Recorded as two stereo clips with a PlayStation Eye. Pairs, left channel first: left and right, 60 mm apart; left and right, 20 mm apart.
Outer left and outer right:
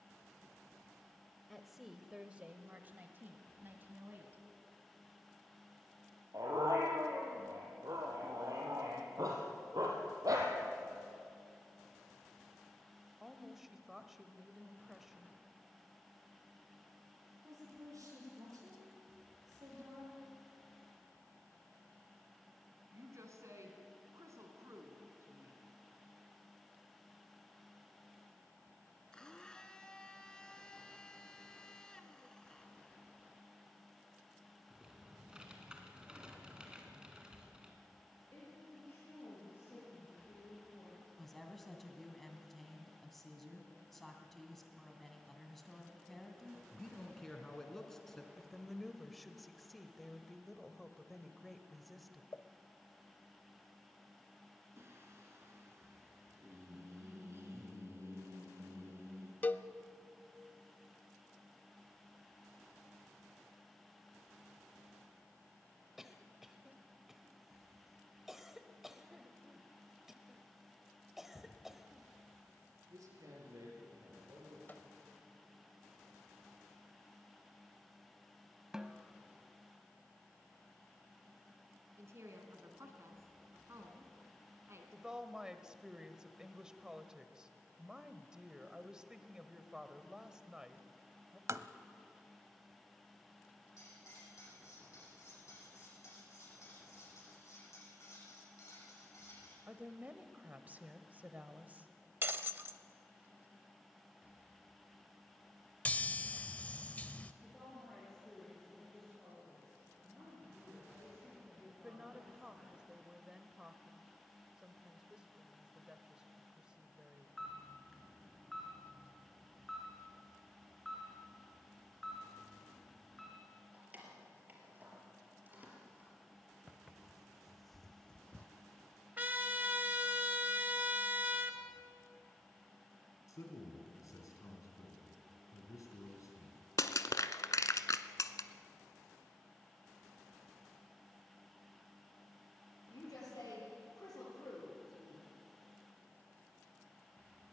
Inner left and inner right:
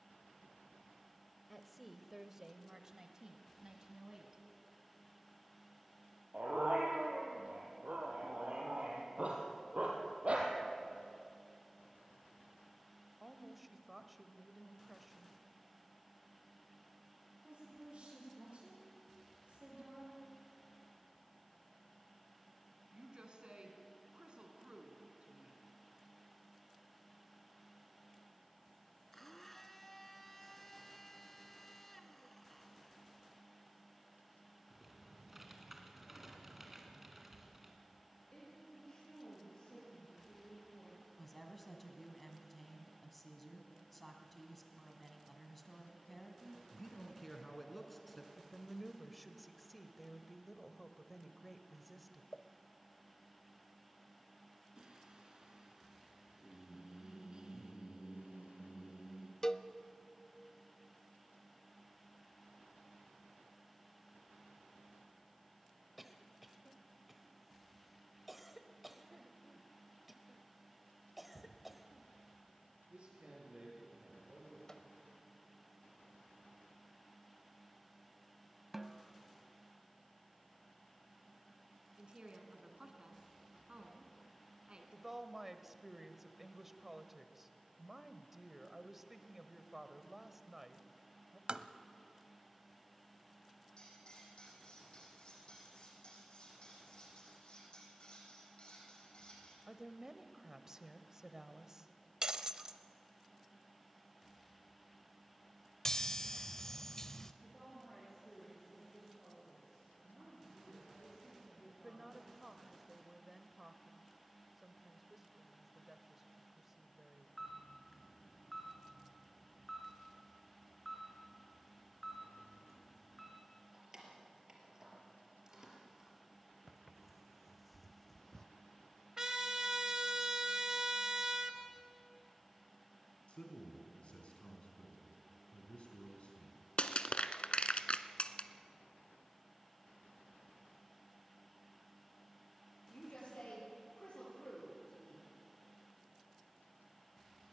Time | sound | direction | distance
1.5 | a woman speaking | centre (ahead or behind) | 1.1 m
6.3 | a dog barking | 75° right (ahead or behind) | 4.5 m
13.2 | a woman speaking | 5° right (ahead or behind) | 1.2 m
17.4 | a woman speaking | 70° right (ahead or behind) | 8 m
22.9 | a woman speaking | 55° right (ahead or behind) | 3.5 m
29.1 | a blender | 15° left (ahead or behind) | 1.1 m
34.7 | typing on a keyboard | 15° right (ahead or behind) | 2.5 m
38.3 | a woman speaking | 35° left (ahead or behind) | 6.5 m
41.2 | a woman speaking | centre (ahead or behind) | 2 m
46.7 | a man speaking | 5° left (ahead or behind) | 2.5 m
48.4 | a woman speaking | centre (ahead or behind) | 1.3 m
52.3 | a pop | 40° left (ahead or behind) | 0.6 m
54.8 | singing | 50° right (ahead or behind) | 2.5 m
59.4 | a cowbell | 35° left (ahead or behind) | 0.6 m
66.0 | a cough | 5° right (ahead or behind) | 1.1 m
72.9 | a man speaking | 65° right (ahead or behind) | 7 m
74.7 | a microwave | 35° left (ahead or behind) | 1.1 m
78.7 | a snare drum | 10° right (ahead or behind) | 0.9 m
82.0 | a woman speaking | 50° right (ahead or behind) | 3 m
84.9 | a woman speaking | 10° right (ahead or behind) | 1.2 m
91.5 | tapping | 55° right (ahead or behind) | 0.8 m
93.8 | cutlery clinking | 55° left (ahead or behind) | 8 m
99.7 | a woman speaking | 25° right (ahead or behind) | 1.0 m
102.2 | breaking glass | 35° right (ahead or behind) | 0.8 m
105.8 | a chime | 25° left (ahead or behind) | 0.8 m
107.4 | a woman speaking | 5° left (ahead or behind) | 5.5 m
111.7 | a woman speaking | 15° right (ahead or behind) | 1.1 m
117.4 | a camera shutter | 5° left (ahead or behind) | 4 m
123.7 | keys jangling | 30° right (ahead or behind) | 5 m
126.7 | footsteps | 10° right (ahead or behind) | 1.5 m
129.2 | a trumpet | 30° right (ahead or behind) | 1.7 m
133.3 | a man speaking | 65° left (ahead or behind) | 4 m
136.8 | crushing | 65° left (ahead or behind) | 0.9 m
142.9 | a woman speaking | 80° left | 8 m